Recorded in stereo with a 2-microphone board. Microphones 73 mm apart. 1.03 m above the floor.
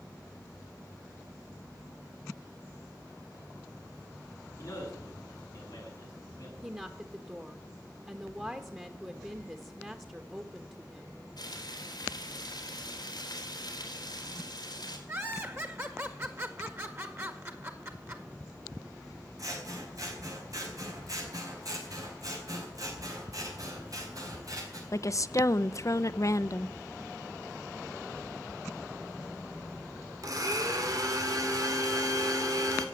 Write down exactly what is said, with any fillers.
He knocked at the door, and the wise man who had been his master opened to him. Like a stone thrown at random.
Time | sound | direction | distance
4.6 | a man speaking | 40° left (ahead or behind) | 8.5 m
6.6 | a woman speaking | 20° right (ahead or behind) | 1.2 m
11.4 | frying | 65° left (ahead or behind) | 3.5 m
15.1 | laughter | 35° right (ahead or behind) | 1.8 m
19.4 | scissors | 55° right (ahead or behind) | 4.5 m
24.9 | a woman speaking | 50° left (ahead or behind) | 0.5 m
30.2 | a blender | 55° right (ahead or behind) | 2 m